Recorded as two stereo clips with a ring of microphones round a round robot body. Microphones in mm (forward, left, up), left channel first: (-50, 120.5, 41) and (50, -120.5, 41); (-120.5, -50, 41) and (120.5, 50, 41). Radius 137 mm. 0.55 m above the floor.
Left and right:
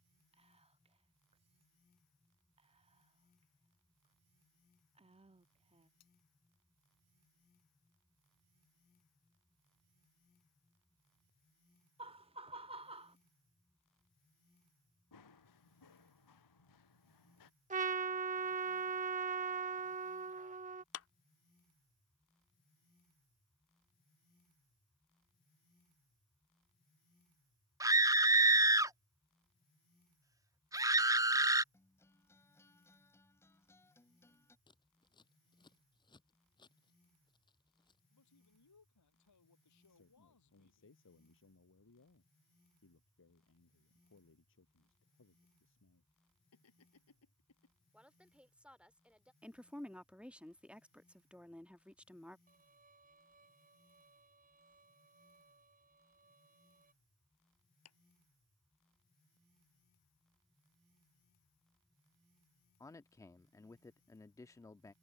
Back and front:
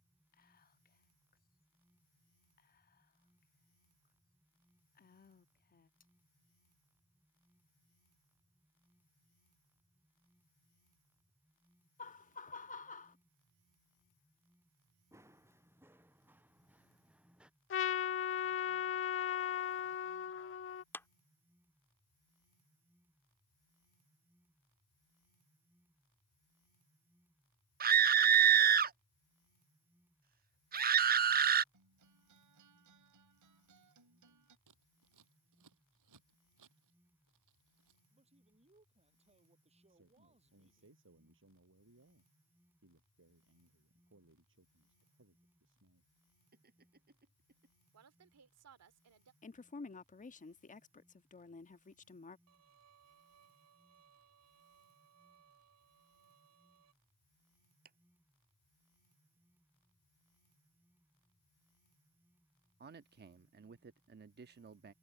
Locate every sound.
0.3 s whispering: 125° right
6.0 s cutlery clinking: 145° left
12.0 s laughter: 120° right
15.1 s running footsteps: 105° left; by 17.5 s 110° left
17.7 s a trumpet: 125° right
20.9 s a clap: 120° left
27.8 s a scream: straight ahead
31.7 s a guitar: 30° left
34.7 s scissors: 40° left
38.1 s a man speaking: 90° left
39.9 s a man speaking: 70° left
46.5 s laughter: 80° left
47.9 s a woman speaking: 20° left
49.4 s a woman speaking: 150° right
52.5 s a violin: 5° right
57.9 s a clap: 80° left
62.8 s a man speaking: 40° left